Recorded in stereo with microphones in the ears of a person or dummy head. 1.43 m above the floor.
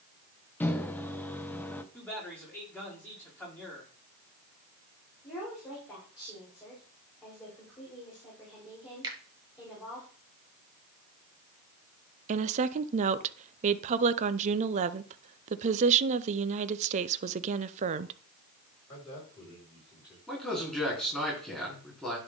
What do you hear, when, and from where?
0.6 s a microwave: 10° left (ahead or behind), 0.6 m
1.9 s a man speaking: 10° left (ahead or behind), 3.5 m
5.2 s a woman speaking: 10° left (ahead or behind), 4 m
9.0 s a finger snap: 20° right (ahead or behind), 1.7 m
12.3 s a woman speaking: 35° right (ahead or behind), 0.6 m
18.9 s a man speaking: 20° left (ahead or behind), 6.5 m
20.3 s a man speaking: 5° left (ahead or behind), 4.5 m